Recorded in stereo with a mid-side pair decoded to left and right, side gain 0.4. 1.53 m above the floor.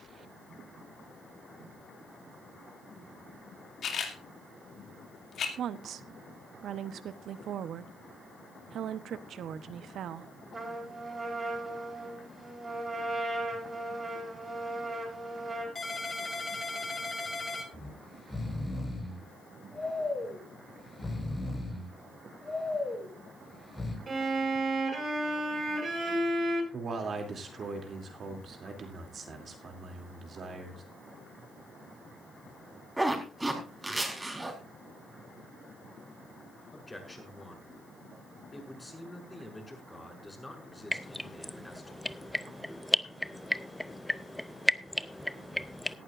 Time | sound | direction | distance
3.8 | a camera shutter | 60° left | 2.5 m
5.6 | a woman speaking | 70° right | 0.9 m
10.5 | a trumpet | 30° right | 5 m
15.8 | a ringtone | 30° left | 7.5 m
17.7 | snoring | 25° left | 4.5 m
24.1 | a violin | 45° right | 5 m
26.7 | a man speaking | 55° right | 2.5 m
33.0 | a zipper | 15° right | 4 m
36.7 | a man speaking | 15° left | 6 m
40.9 | dripping | 5° left | 0.6 m